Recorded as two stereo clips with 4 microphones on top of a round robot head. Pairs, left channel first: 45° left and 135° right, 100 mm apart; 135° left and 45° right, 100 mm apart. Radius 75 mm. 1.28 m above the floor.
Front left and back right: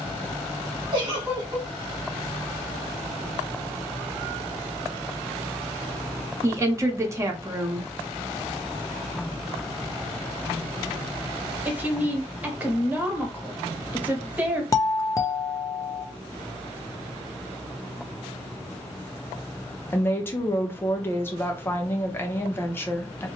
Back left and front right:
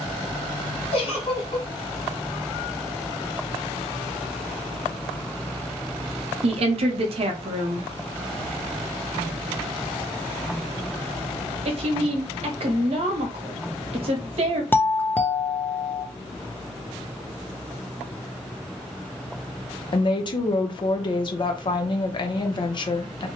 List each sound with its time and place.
0.9 s a giggle: 175° left, 1.4 m
6.4 s a woman speaking: 75° right, 0.6 m
11.7 s a woman speaking: 60° right, 1.0 m
14.7 s a doorbell: 75° left, 0.5 m
19.9 s a woman speaking: 105° left, 0.7 m